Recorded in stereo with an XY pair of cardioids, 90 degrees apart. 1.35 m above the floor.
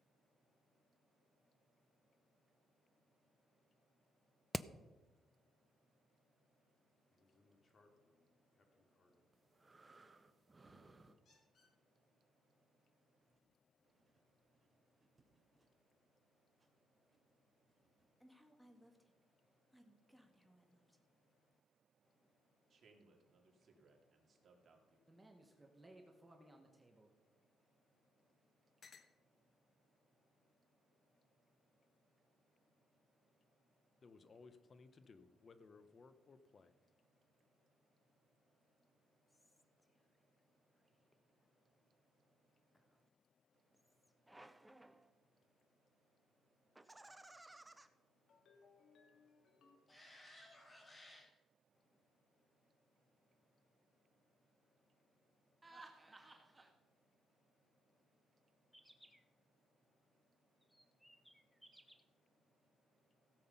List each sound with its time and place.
4.5 s hammering: straight ahead, 0.5 m
7.1 s a man speaking: 45° left, 3 m
9.3 s breathing: 25° right, 1.0 m
11.2 s a squeak: 70° left, 7.5 m
13.2 s writing: 20° right, 3 m
18.2 s a woman speaking: 5° left, 2 m
22.7 s a man speaking: 45° right, 3 m
25.1 s a man speaking: 15° right, 1.8 m
28.8 s a clink: 50° left, 1.1 m
34.0 s a man speaking: 40° left, 0.9 m
39.3 s whispering: 15° left, 1.7 m
44.3 s a squeak: 10° right, 0.8 m
46.8 s laughter: 15° right, 0.8 m
48.3 s a ringtone: 65° left, 2 m
49.9 s a shout: 25° left, 6 m
55.6 s laughter: 20° right, 1.6 m
58.7 s a bird: straight ahead, 1.3 m